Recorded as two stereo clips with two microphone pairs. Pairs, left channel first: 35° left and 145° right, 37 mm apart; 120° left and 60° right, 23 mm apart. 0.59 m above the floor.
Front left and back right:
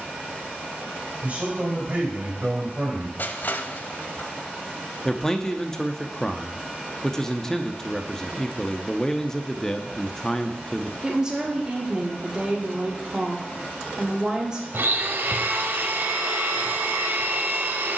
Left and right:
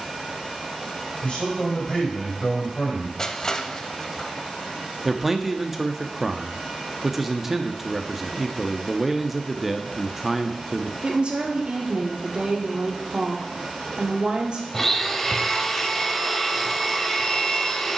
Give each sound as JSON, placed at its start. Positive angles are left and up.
{"t": 1.2, "sound": "a man speaking", "azimuth_deg": 160, "distance_m": 3.0}
{"t": 3.2, "sound": "crushing", "azimuth_deg": 55, "distance_m": 0.6}
{"t": 5.0, "sound": "a man speaking", "azimuth_deg": -10, "distance_m": 0.6}
{"t": 11.0, "sound": "a woman speaking", "azimuth_deg": -80, "distance_m": 1.3}
{"t": 14.7, "sound": "a blender", "azimuth_deg": -170, "distance_m": 0.7}